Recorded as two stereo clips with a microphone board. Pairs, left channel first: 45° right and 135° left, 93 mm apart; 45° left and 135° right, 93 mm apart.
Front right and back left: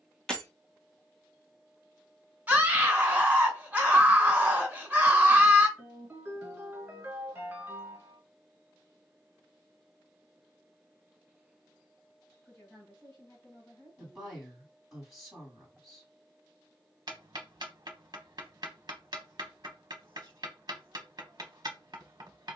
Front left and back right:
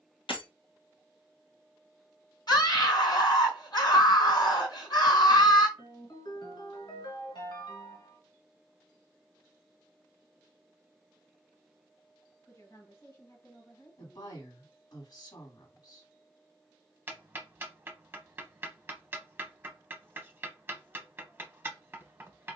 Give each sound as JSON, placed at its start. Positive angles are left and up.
{"t": 0.3, "sound": "breaking glass", "azimuth_deg": 35, "distance_m": 1.1}
{"t": 2.5, "sound": "a scream", "azimuth_deg": 65, "distance_m": 2.0}
{"t": 5.8, "sound": "a ringtone", "azimuth_deg": 65, "distance_m": 1.9}
{"t": 12.4, "sound": "a woman speaking", "azimuth_deg": 15, "distance_m": 2.0}
{"t": 14.0, "sound": "a woman speaking", "azimuth_deg": 50, "distance_m": 2.0}
{"t": 17.1, "sound": "ticking", "azimuth_deg": 165, "distance_m": 0.6}